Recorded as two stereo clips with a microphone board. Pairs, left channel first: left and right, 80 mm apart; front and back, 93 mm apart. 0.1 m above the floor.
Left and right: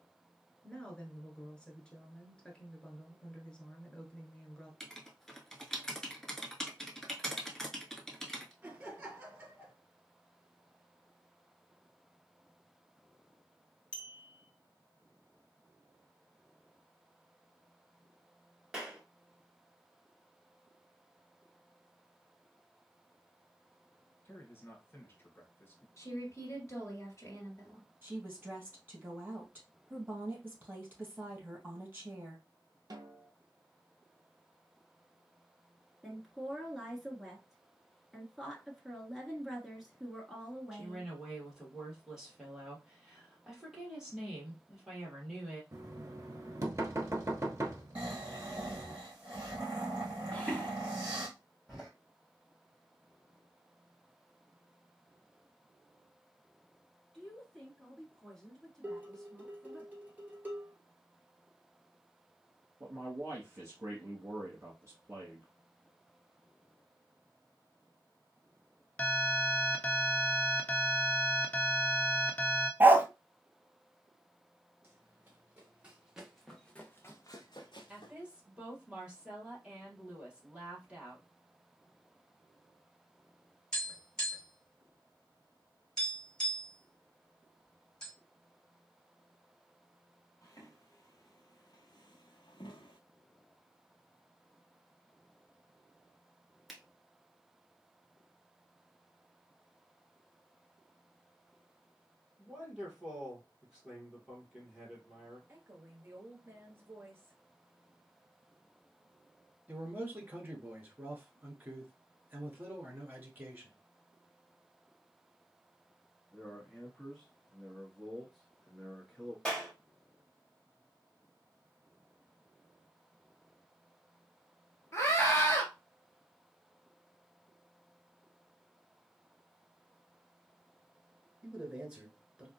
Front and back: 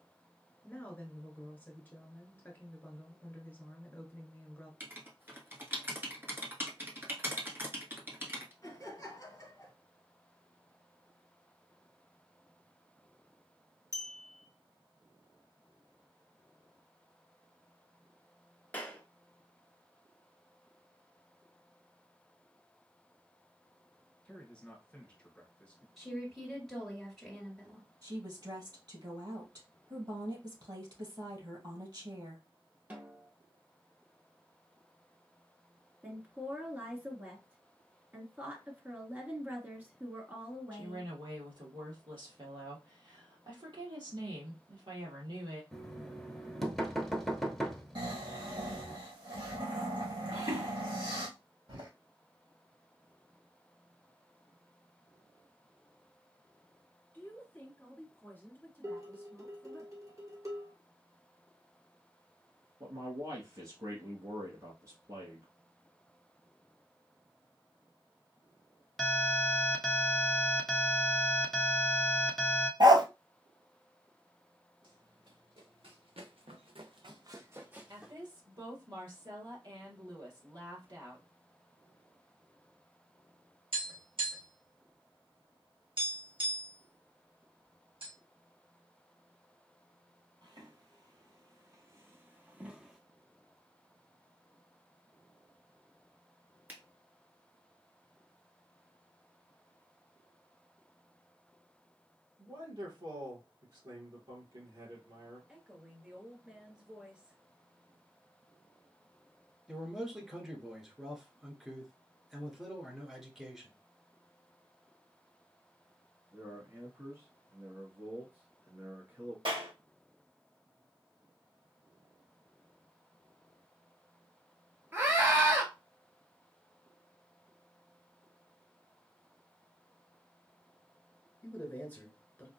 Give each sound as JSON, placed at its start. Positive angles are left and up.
{"t": 0.6, "sound": "a woman speaking", "azimuth_deg": 30, "distance_m": 1.2}
{"t": 4.8, "sound": "writing", "azimuth_deg": 170, "distance_m": 1.0}
{"t": 8.6, "sound": "laughter", "azimuth_deg": -35, "distance_m": 1.5}
{"t": 13.9, "sound": "a clink", "azimuth_deg": 160, "distance_m": 0.8}
{"t": 18.7, "sound": "a clap", "azimuth_deg": -35, "distance_m": 1.0}
{"t": 24.2, "sound": "a man speaking", "azimuth_deg": 65, "distance_m": 1.3}
{"t": 26.0, "sound": "a woman speaking", "azimuth_deg": 90, "distance_m": 2.0}
{"t": 28.0, "sound": "a woman speaking", "azimuth_deg": -150, "distance_m": 2.5}
{"t": 32.9, "sound": "a snare drum", "azimuth_deg": -110, "distance_m": 0.9}
{"t": 36.0, "sound": "a woman speaking", "azimuth_deg": -175, "distance_m": 1.3}
{"t": 40.7, "sound": "a woman speaking", "azimuth_deg": -175, "distance_m": 2.5}
{"t": 45.7, "sound": "knocking", "azimuth_deg": -90, "distance_m": 1.0}
{"t": 48.0, "sound": "snoring", "azimuth_deg": -165, "distance_m": 3.0}
{"t": 50.3, "sound": "footsteps", "azimuth_deg": 165, "distance_m": 3.0}
{"t": 51.7, "sound": "a door slam", "azimuth_deg": -175, "distance_m": 3.0}
{"t": 57.1, "sound": "a woman speaking", "azimuth_deg": 20, "distance_m": 1.5}
{"t": 58.8, "sound": "dishes clattering", "azimuth_deg": -150, "distance_m": 1.3}
{"t": 62.8, "sound": "a man speaking", "azimuth_deg": -140, "distance_m": 2.0}
{"t": 69.0, "sound": "an alarm", "azimuth_deg": 85, "distance_m": 0.9}
{"t": 72.8, "sound": "a dog barking", "azimuth_deg": -150, "distance_m": 0.5}
{"t": 74.8, "sound": "running footsteps", "azimuth_deg": -155, "distance_m": 2.5}
{"t": 77.9, "sound": "a woman speaking", "azimuth_deg": -165, "distance_m": 2.5}
{"t": 83.7, "sound": "tapping", "azimuth_deg": 170, "distance_m": 2.5}
{"t": 90.4, "sound": "footsteps", "azimuth_deg": 140, "distance_m": 1.8}
{"t": 96.7, "sound": "a finger snap", "azimuth_deg": -175, "distance_m": 1.2}
{"t": 102.4, "sound": "a man speaking", "azimuth_deg": -170, "distance_m": 2.0}
{"t": 105.5, "sound": "a woman speaking", "azimuth_deg": -110, "distance_m": 1.2}
{"t": 109.7, "sound": "a man speaking", "azimuth_deg": -100, "distance_m": 1.2}
{"t": 116.3, "sound": "a man speaking", "azimuth_deg": 180, "distance_m": 1.1}
{"t": 119.5, "sound": "a clap", "azimuth_deg": 170, "distance_m": 3.0}
{"t": 124.9, "sound": "a scream", "azimuth_deg": 125, "distance_m": 1.5}
{"t": 131.4, "sound": "a man speaking", "azimuth_deg": -35, "distance_m": 1.5}